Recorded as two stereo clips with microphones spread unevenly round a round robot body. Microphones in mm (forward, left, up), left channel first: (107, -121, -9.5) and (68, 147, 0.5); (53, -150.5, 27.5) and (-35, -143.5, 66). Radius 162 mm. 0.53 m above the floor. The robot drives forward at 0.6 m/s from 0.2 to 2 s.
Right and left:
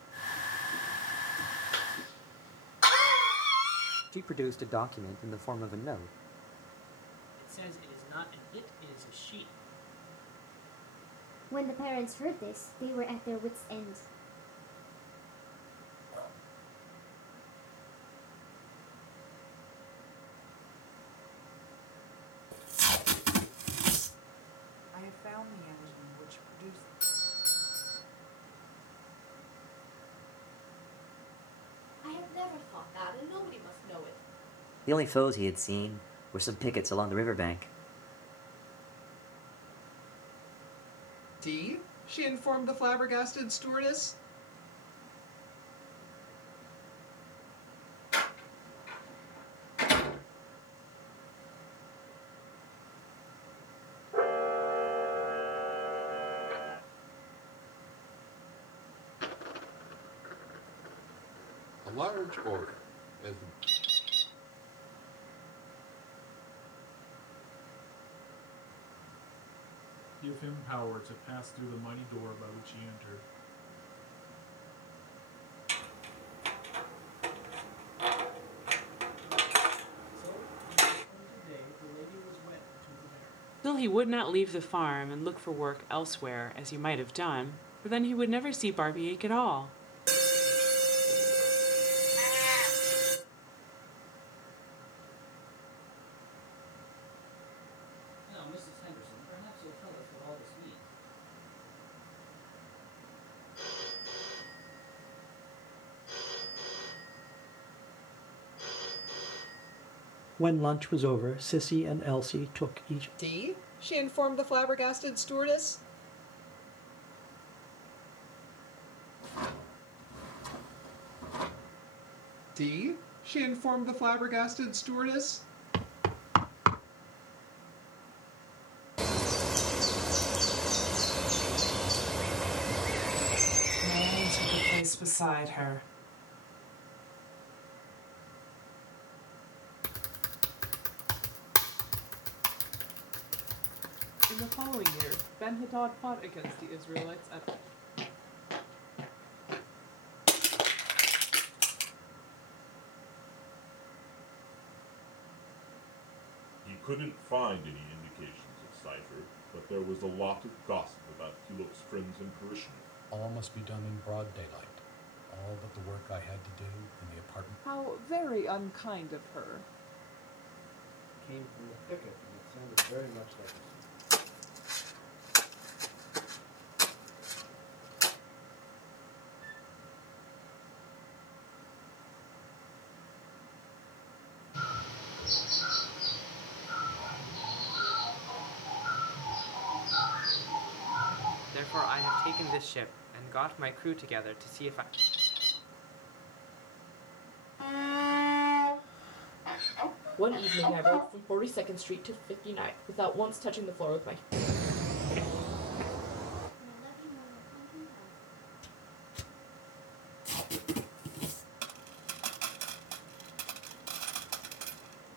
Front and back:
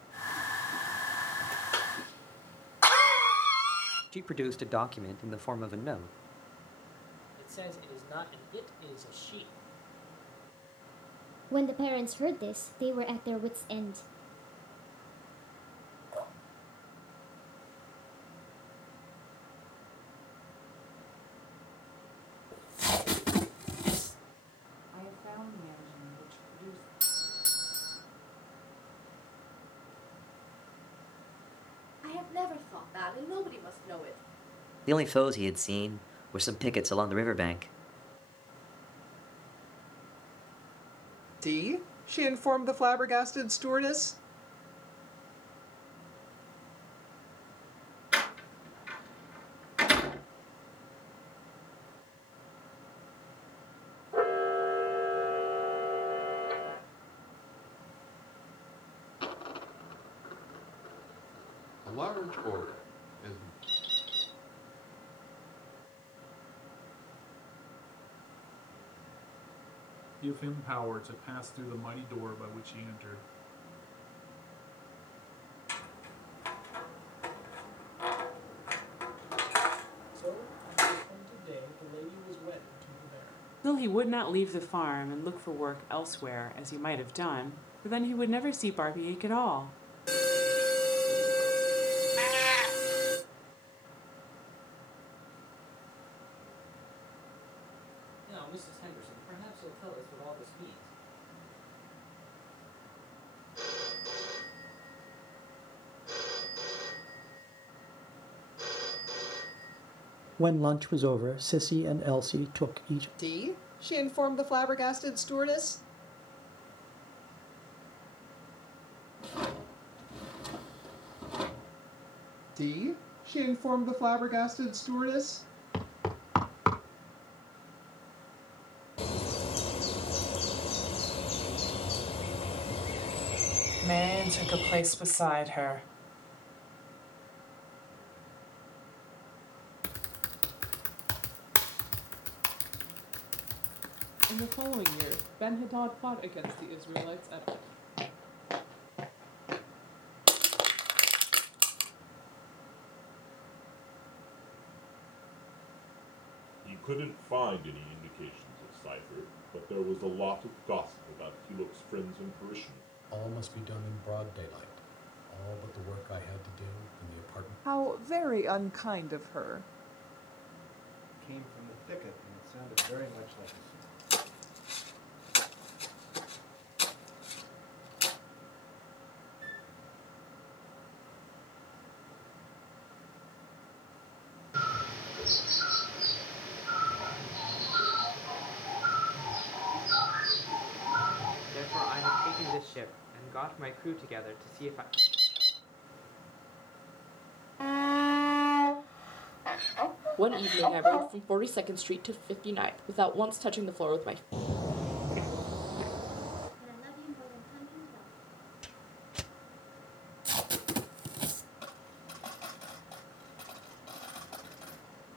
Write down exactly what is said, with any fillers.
She produced a document in the form of a note. It says it is not an it, it is a she. When the parents heard this, they were at their wits' end. I have found the engine which produced... I have never thought that, and nobody must know it. The only foes he had seen were some pickets along the riverbank. See? She informed the flabbergasted stewardess. A large order is... Give him power to pass through the mighty door by which he entered. So, from today, the lady was wed to the bear. Still he would not leave the farm and look for work elsewhere, as he might have done, for then he would never see Barbie Ake at all. When lunch was over, Sissy and Elsie took each... D? She informed the flabbergasted stewardess. D? She informed the flabbergasted stewardess. Man took a place beside her. In the following year, Ben-Hadad fought against the Israelites at He couldn't find any indications of cipher, but there was a lot of gossip about Kilok's friends and parishioners. All must be done in broad daylight. All but the work I had to do in the apartment. How very unkind of her. It came from the thicket, and it sounded very much like it. Therefore I have taken this ship and got my crew together to see if I... One evening I rode from forty-second Street to fifty-ninth without once touching the floor with my...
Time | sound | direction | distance
1.7 | a cough | 45° right | 1.9 m
4.1 | a man speaking | 20° right | 0.7 m
7.4 | a man speaking | 45° right | 3 m
11.5 | a woman speaking | 155° right | 0.8 m
16.1 | dripping | 150° right | 5 m
22.5 | tape being pulled | 80° left | 2 m
24.9 | a woman speaking | 130° left | 1.5 m
27.0 | a doorbell | 145° right | 5.5 m
32.0 | a woman speaking | 125° right | 7.5 m
34.9 | a man speaking | 25° right | 0.9 m
41.4 | a woman speaking | 110° right | 1.5 m
48.1 | a door slam | 110° right | 5.5 m
54.1 | a camera shutter | 150° right | 5 m
59.2 | a dropped coin | 30° right | 2 m
61.9 | a man speaking | 35° left | 1.6 m
63.6 | a bird | 110° left | 0.8 m
70.2 | a man speaking | 125° right | 5 m
75.7 | scissors | 35° left | 0.9 m
80.2 | a man speaking | 160° right | 4 m
83.6 | a woman speaking | 5° left | 1.2 m
90.1 | an alarm | 60° left | 1.6 m
92.2 | a cat meowing | 85° right | 2.5 m
98.3 | a man speaking | 140° right | 5.5 m
103.5 | a phone ringing | 130° right | 5.5 m
110.4 | a man speaking | 160° right | 0.7 m
113.2 | a woman speaking | 15° right | 1.5 m
119.2 | a drawer | 110° right | 5 m
122.6 | a woman speaking | 115° left | 1.0 m
125.7 | knocking | 70° left | 1.2 m
129.0 | a bird | 5° left | 0.6 m
133.8 | a woman speaking | 105° right | 4 m
139.8 | typing on a keyboard | 10° right | 1.3 m
144.3 | a woman speaking | 175° right | 0.9 m
146.4 | footsteps | 155° right | 2.5 m
150.3 | crushing | 155° right | 1.1 m
156.7 | a man speaking | 175° left | 1.4 m
163.1 | a man speaking | 10° right | 2.5 m
167.7 | a woman speaking | 115° right | 0.6 m
171.2 | a man speaking | 135° right | 8 m
172.8 | breathing | 5° right | 1.9 m
179.4 | a flute | 155° right | 3.5 m
184.5 | a bird | 120° right | 6 m
191.5 | a man speaking | 75° left | 1.1 m
194.9 | a bird | 160° right | 1.0 m
197.6 | a shout | 70° right | 2.5 m
200.2 | a woman speaking | 150° right | 1.3 m
204.3 | footsteps | 50° left | 0.8 m
206.6 | a woman speaking | 125° right | 7.5 m
208.6 | a whoosh | 75° right | 0.6 m
210.2 | tape being pulled | 155° right | 1.2 m
211.6 | a dropped coin | 80° left | 2 m